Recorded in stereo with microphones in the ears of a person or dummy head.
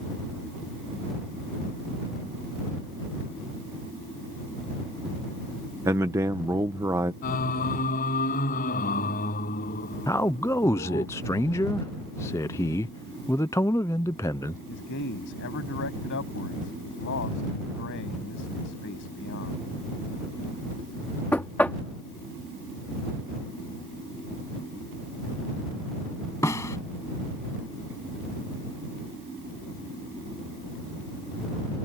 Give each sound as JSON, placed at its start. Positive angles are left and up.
{"t": 5.8, "sound": "a man speaking", "side_deg": -15}
{"t": 7.2, "sound": "singing", "side_deg": 45}
{"t": 10.1, "sound": "a man speaking", "side_deg": 15}
{"t": 14.7, "sound": "a man speaking", "side_deg": 60}
{"t": 21.3, "sound": "knocking", "side_deg": 10}
{"t": 26.4, "sound": "a snare drum", "side_deg": 15}